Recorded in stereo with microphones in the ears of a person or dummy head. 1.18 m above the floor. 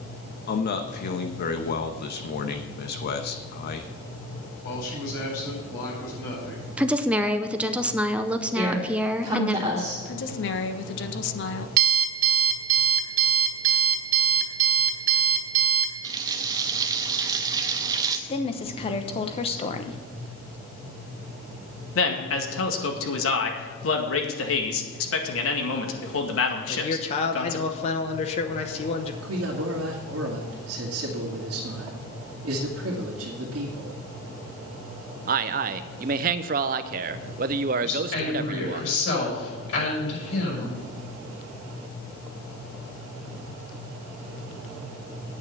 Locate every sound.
0.5 s a man speaking: 55° left (ahead or behind), 0.8 m
4.6 s a man speaking: 75° left (ahead or behind), 5.5 m
6.8 s a woman speaking: 10° right (ahead or behind), 0.6 m
8.6 s a woman speaking: 15° right (ahead or behind), 3.5 m
10.1 s a woman speaking: 60° left (ahead or behind), 1.2 m
11.8 s an alarm clock: 55° right (ahead or behind), 2.5 m
16.0 s a running tap: 20° right (ahead or behind), 0.7 m
18.3 s a woman speaking: 30° left (ahead or behind), 0.8 m
21.9 s a man speaking: 75° left (ahead or behind), 1.8 m
26.7 s a man speaking: 35° left (ahead or behind), 0.8 m
29.2 s a man speaking: 80° right, 1.8 m
35.3 s a man speaking: 45° right (ahead or behind), 0.6 m
37.8 s a woman speaking: 80° left, 6.5 m